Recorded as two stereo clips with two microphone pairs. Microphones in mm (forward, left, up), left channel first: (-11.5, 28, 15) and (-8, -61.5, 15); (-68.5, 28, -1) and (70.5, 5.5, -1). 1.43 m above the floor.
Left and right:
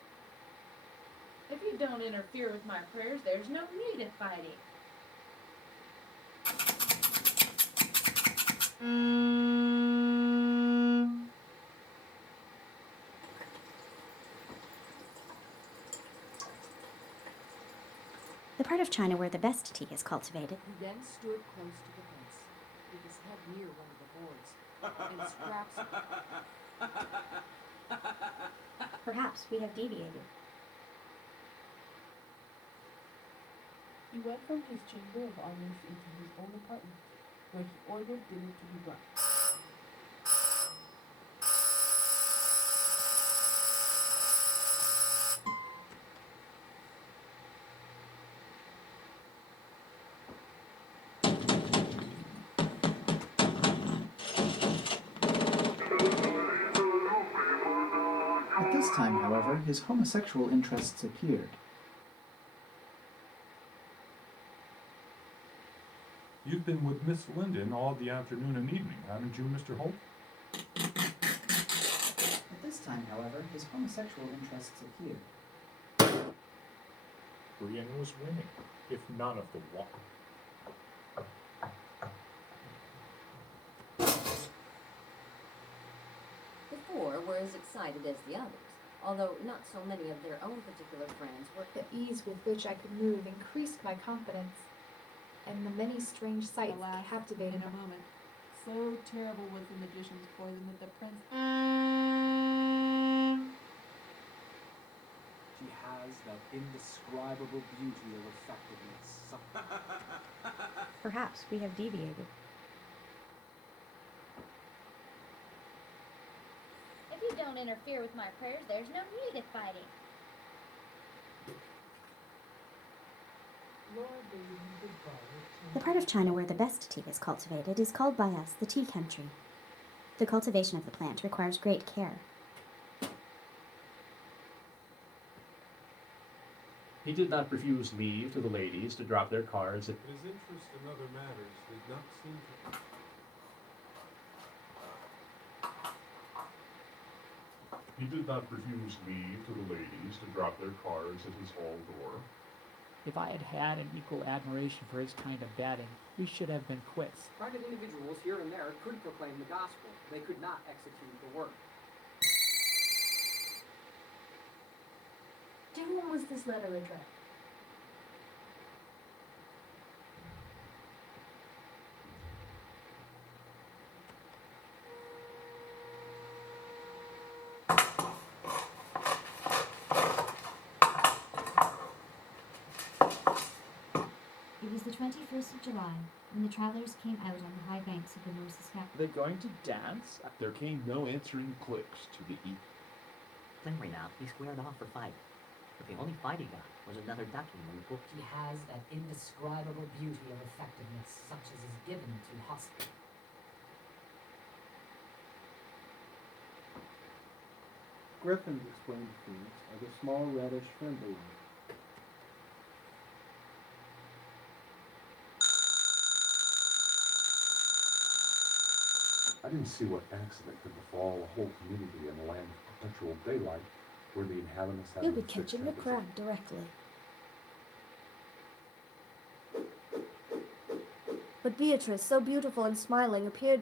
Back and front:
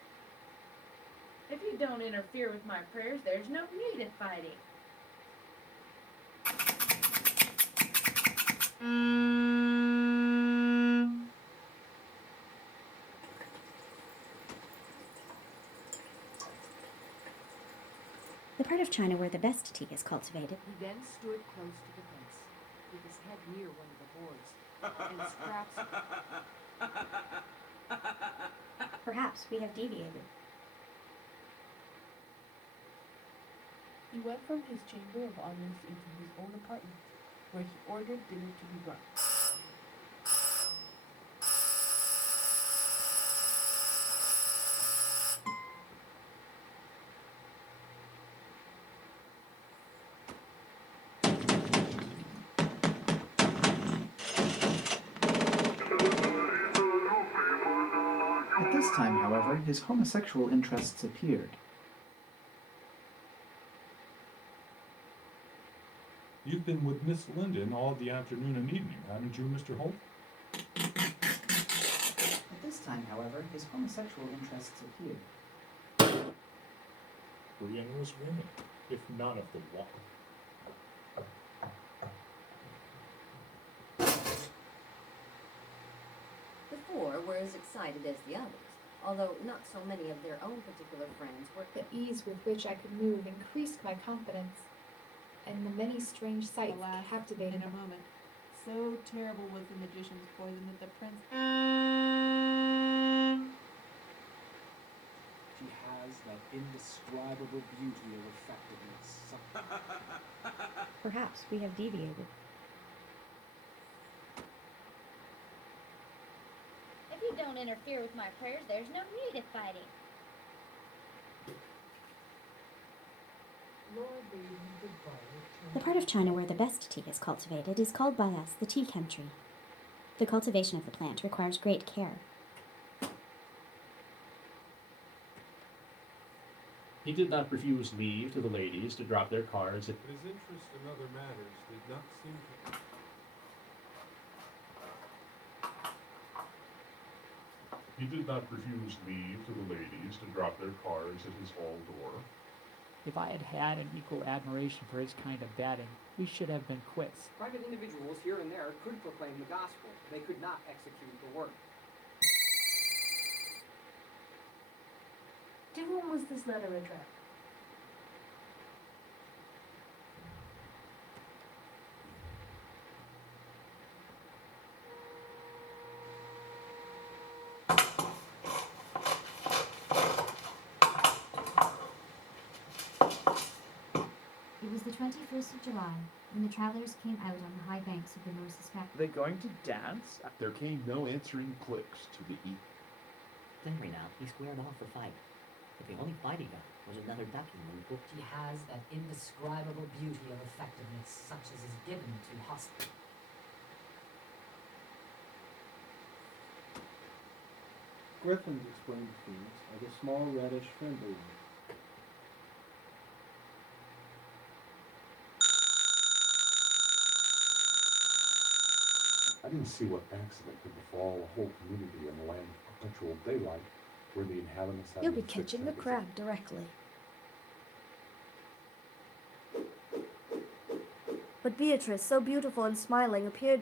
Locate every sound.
1.5 s a woman speaking: 120° right, 2 m
6.5 s scissors: 90° left, 0.8 m
8.8 s a violin: 100° right, 1.0 m
13.2 s a running tap: 80° right, 2.0 m
18.6 s a woman speaking: 175° right, 0.6 m
20.7 s a woman speaking: 110° right, 1.5 m
24.8 s laughter: 105° right, 3.5 m
29.1 s a woman speaking: 95° right, 4 m
34.1 s a woman speaking: 90° left, 1.4 m
39.2 s a doorbell: 130° right, 1.7 m
45.5 s a guitar: 100° right, 3.5 m
51.2 s a gunshot: 80° left, 0.7 m
55.8 s singing: 120° right, 3.5 m
58.6 s a man speaking: 105° right, 2.5 m
60.8 s a thud: 105° right, 4.5 m
66.5 s a man speaking: 155° right, 1.7 m
70.5 s tearing paper: 105° right, 2.5 m
72.5 s a man speaking: 120° right, 4 m
76.0 s a door slam: 55° right, 0.9 m
77.6 s a man speaking: 20° right, 1.6 m
79.9 s knocking: 10° left, 1.9 m
82.6 s a pop: 95° right, 3 m
86.7 s a woman speaking: 115° right, 2.0 m
91.8 s a woman speaking: 60° right, 1.8 m
96.7 s a woman speaking: 120° left, 1.3 m
101.3 s a violin: 115° right, 2 m
105.5 s a man speaking: 15° right, 1.4 m
109.5 s laughter: 125° right, 1.8 m
111.0 s a woman speaking: 5° right, 0.5 m
117.1 s a woman speaking: 120° left, 1.2 m
121.5 s a splash: 130° right, 3 m
123.9 s a woman speaking: 105° right, 5 m
125.8 s a woman speaking: 135° right, 0.8 m
132.6 s a microwave: 115° right, 1.8 m
137.1 s a man speaking: 140° right, 2 m
140.0 s a man speaking: 110° right, 4.5 m
142.6 s scissors: 90° right, 2.5 m
148.0 s a man speaking: 100° right, 4 m
153.1 s a man speaking: 65° right, 0.7 m
157.4 s a man speaking: 125° right, 2.5 m
162.2 s a ringtone: 170° right, 1.3 m
165.7 s a woman speaking: 90° right, 3.5 m
170.2 s footsteps: 65° right, 2.5 m; by 172.8 s 110° right, 4 m
174.8 s a flute: 55° right, 2 m
177.7 s scissors: 155° left, 1.3 m
184.6 s a woman speaking: 105° left, 1.6 m
188.9 s a woman speaking: 110° right, 1.1 m
190.4 s a man speaking: 70° right, 0.9 m
193.6 s a man speaking: 15° left, 1.4 m
198.1 s a man speaking: 100° right, 5 m
202.8 s chopping: 125° right, 1.8 m
208.2 s a man speaking: 40° right, 1.4 m
211.7 s tapping: 110° right, 3 m
215.4 s a phone ringing: 80° left, 0.6 m
219.4 s a man speaking: 115° right, 3 m
225.0 s a woman speaking: 95° right, 0.9 m
229.5 s a whoosh: 130° right, 2.5 m
231.4 s a woman speaking: 120° right, 0.7 m